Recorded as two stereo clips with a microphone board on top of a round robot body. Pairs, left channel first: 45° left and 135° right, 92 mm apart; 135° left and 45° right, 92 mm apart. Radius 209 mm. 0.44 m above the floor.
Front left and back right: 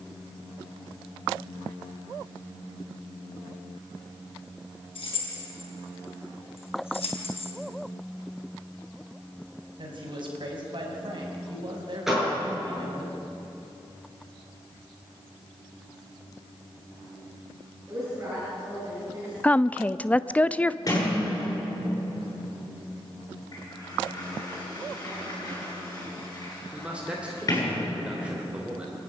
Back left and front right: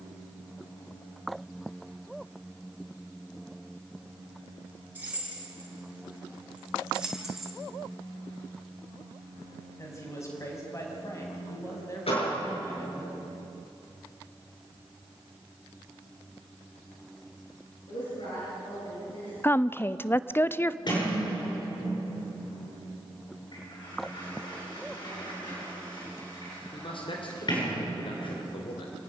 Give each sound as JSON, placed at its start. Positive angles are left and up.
{"t": 5.0, "sound": "keys jangling", "azimuth_deg": 25, "distance_m": 5.5}
{"t": 9.8, "sound": "a man speaking", "azimuth_deg": -170, "distance_m": 5.0}
{"t": 12.1, "sound": "a door slam", "azimuth_deg": 140, "distance_m": 8.0}
{"t": 17.9, "sound": "a woman speaking", "azimuth_deg": 160, "distance_m": 8.5}
{"t": 19.4, "sound": "a woman speaking", "azimuth_deg": 105, "distance_m": 0.7}
{"t": 20.9, "sound": "a sliding door", "azimuth_deg": 95, "distance_m": 9.5}
{"t": 26.7, "sound": "a man speaking", "azimuth_deg": 145, "distance_m": 3.0}